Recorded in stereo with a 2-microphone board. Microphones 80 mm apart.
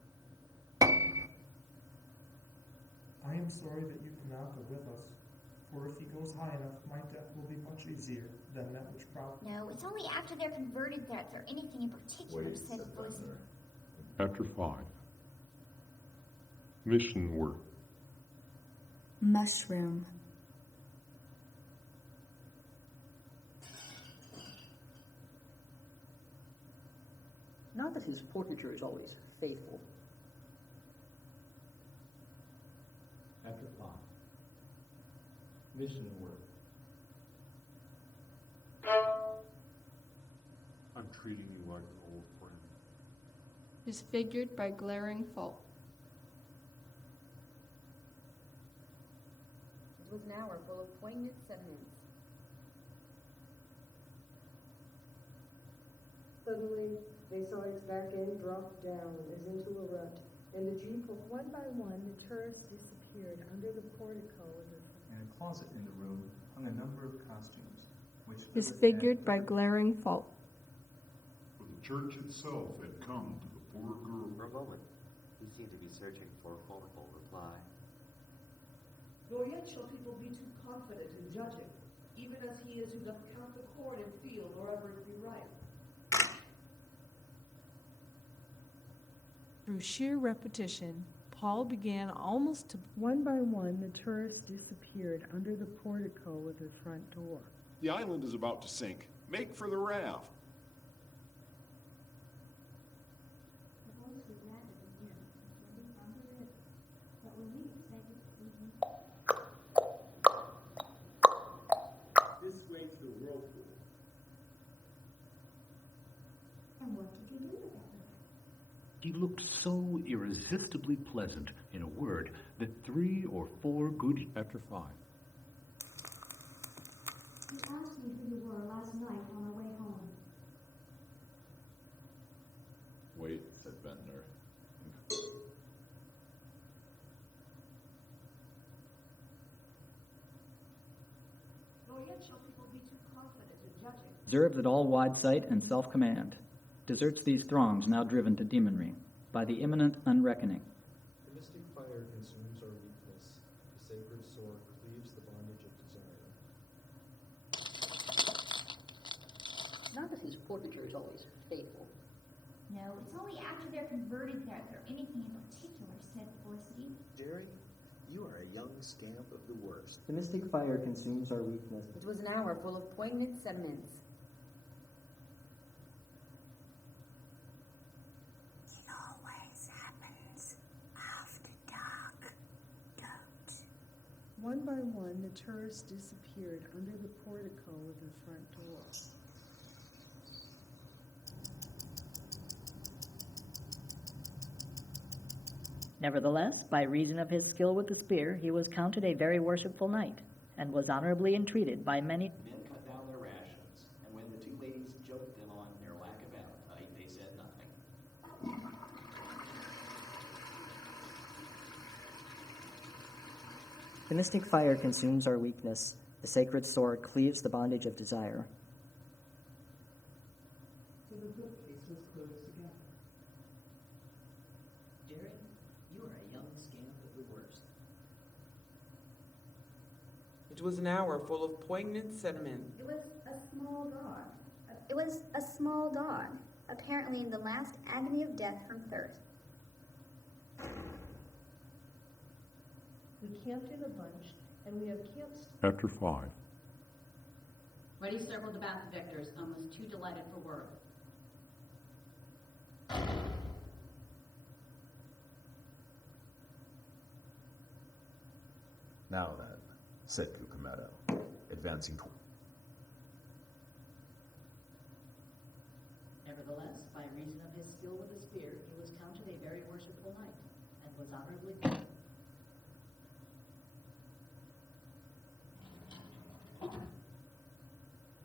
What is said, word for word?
I am sorry that you cannot go with us, for if he goes high enough, my death will be much easier than that which proud. No, it's only after they're converted that there anything in particular Wait, said was. Chapter five. Mission work. Mushroom. Not that his portraiture is always faithful. Chapter five. Mission work. I'm treating you like an old friend. Disfigured by glaring fault. It was an hour full of poignant sentiments. Suddenly, they saw its back end drop down as into a rut, and the jeep, one by one, the turrets disappeared under the portico of the... In a closet in the room hung a number of costumes, which... Disfigured by glaring fault. For the church itself had come to the poor girl. For a moment, he seemed to be searching for a favorable reply. Nor yet shall people be too confident in judging, even as he is who doth count the corn in field or ever it be ripe. Through sheer repetition, Paul began almost to... One by one, the tourists disappeared under the portico of the front door. The island is about to sink. Make for the raft. This way to the whirlpool. And what did you do with that? He looked so irresistibly pleasant, in a word, that three or four good... Chapter five. You asked me who you were last night on our way home. Wait, said Ventnor. Nor yet shall people be too confident in judging. Observe that all wide sight and self-command deserts these throngs now driven to demonry by the imminent unreckoning. The mystic fire consumes our weakness. The sacred sword cleaves the bondage of desire. Not that his portraiture is always faithful. No, it's only after they're converted that there anything in particular said Felicity. Jerry, you are a young stamp of the worst. The mystic fire consumes our weakness. It was an hour full of poignant sentiments. One by one, the tourists disappeared under the portico of the front door. Nevertheless, by reason of his skill with the spear, he was counted a very worshipful knight, and was honorably entreated by many. Men cut down their rations, and when the two ladies joked them on their lack of appetite, they said nothing. The mystic fire consumes our weakness. The sacred sword cleaves the bondage of desire. So the bookcase was closed again. Jerry, you are a young scamp of the worst. It was an hour full of poignant sentiment. It was a small dog. It was a small dog, apparently in the last agony of death from thirst. We camped in a bunch, and we have camped... Chapter five. Ready circled the bath victors and was too delighted for work. Now then, said Cucumetto, advancing toward... Nevertheless, by reason of his skill with the spear, he was counted a very worshipful knight, and was honorably...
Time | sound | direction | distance
0.8 | a piano | 50° right (ahead or behind) | 0.9 m
3.2 | a man speaking | 40° left (ahead or behind) | 4.5 m
9.4 | a woman speaking | 65° left (ahead or behind) | 2.5 m
12.3 | a man speaking | 45° left (ahead or behind) | 3 m
14.2 | a man speaking | 15° right (ahead or behind) | 1.0 m
19.2 | a woman speaking | 35° left (ahead or behind) | 1.0 m
23.6 | a rattle | 30° left (ahead or behind) | 9.5 m
27.7 | a man speaking | 45° left (ahead or behind) | 1.7 m
33.4 | a man speaking | 65° left (ahead or behind) | 9 m
38.8 | a violin | 20° left (ahead or behind) | 0.9 m
41.0 | a man speaking | 65° left (ahead or behind) | 1.4 m
43.9 | a woman speaking | 5° right (ahead or behind) | 1.0 m
50.0 | a woman speaking | 35° right (ahead or behind) | 1.3 m
56.5 | a woman speaking | 60° left (ahead or behind) | 2.5 m
61.2 | a woman speaking | 25° left (ahead or behind) | 2.5 m
65.1 | a man speaking | 40° left (ahead or behind) | 5 m
68.5 | a woman speaking | 30° left (ahead or behind) | 0.5 m
71.6 | a man speaking | 5° right (ahead or behind) | 5.5 m
74.4 | a man speaking | 70° left (ahead or behind) | 1.8 m
79.3 | a woman speaking | 65° left (ahead or behind) | 9.5 m
85.6 | a camera shutter | 40° left (ahead or behind) | 1.9 m
89.7 | a woman speaking | centre (ahead or behind) | 0.5 m
93.0 | a woman speaking | 15° left (ahead or behind) | 0.7 m
97.8 | a man speaking | 5° right (ahead or behind) | 1.1 m
103.8 | a woman speaking | 85° left | 6.5 m
108.8 | ticking | 15° right (ahead or behind) | 0.7 m
112.4 | a man speaking | 45° left (ahead or behind) | 7.5 m
116.8 | a woman speaking | 40° left (ahead or behind) | 4.5 m
119.0 | a man speaking | 15° left (ahead or behind) | 0.9 m
124.3 | a man speaking | 5° right (ahead or behind) | 0.5 m
125.8 | frying | 35° right (ahead or behind) | 0.9 m
127.5 | a woman speaking | 40° left (ahead or behind) | 6 m
133.2 | a man speaking | 15° left (ahead or behind) | 1.4 m
135.1 | a cowbell | 30° left (ahead or behind) | 8 m
141.9 | a woman speaking | 75° left (ahead or behind) | 8 m
144.3 | a man speaking | 15° left (ahead or behind) | 0.6 m
151.3 | a man speaking | 60° left (ahead or behind) | 3.5 m
157.5 | keys jangling | 75° left (ahead or behind) | 0.6 m
159.9 | a man speaking | 65° left (ahead or behind) | 2.5 m
162.7 | a woman speaking | 5° left (ahead or behind) | 5 m
167.2 | a man speaking | 60° left (ahead or behind) | 1.8 m
170.1 | a man speaking | 40° left (ahead or behind) | 1.3 m
171.9 | a woman speaking | 55° left (ahead or behind) | 2.0 m
178.7 | whispering | 30° left (ahead or behind) | 0.5 m
184.4 | a woman speaking | 5° right (ahead or behind) | 1.0 m
188.6 | a bird | 45° left (ahead or behind) | 6 m
191.2 | ticking | 40° right (ahead or behind) | 1.3 m
196.0 | a man speaking | 20° right (ahead or behind) | 0.6 m
202.4 | a man speaking | 5° left (ahead or behind) | 6.5 m
208.2 | a toilet flushing | 60° left (ahead or behind) | 3.5 m
214.1 | a man speaking | 30° left (ahead or behind) | 0.5 m
221.1 | a woman speaking | 40° left (ahead or behind) | 8.5 m
225.1 | a man speaking | 25° left (ahead or behind) | 7.5 m
230.5 | a woman speaking | centre (ahead or behind) | 1.9 m
232.8 | a woman speaking | 30° left (ahead or behind) | 9.5 m
234.9 | a woman speaking | 40° right (ahead or behind) | 1.9 m
240.6 | an explosion | 40° left (ahead or behind) | 1.2 m
243.2 | a woman speaking | 10° left (ahead or behind) | 3 m
245.6 | a man speaking | 25° left (ahead or behind) | 0.5 m
248.0 | a woman speaking | 85° left | 6 m
252.9 | an explosion | 65° left (ahead or behind) | 2 m
259.1 | a man speaking | 45° right (ahead or behind) | 0.8 m
261.1 | hammering | 30° left (ahead or behind) | 1.9 m
266.2 | a man speaking | 80° left | 8 m
271.6 | a thud | 10° right (ahead or behind) | 0.7 m
275.6 | a drawer | 80° left | 9 m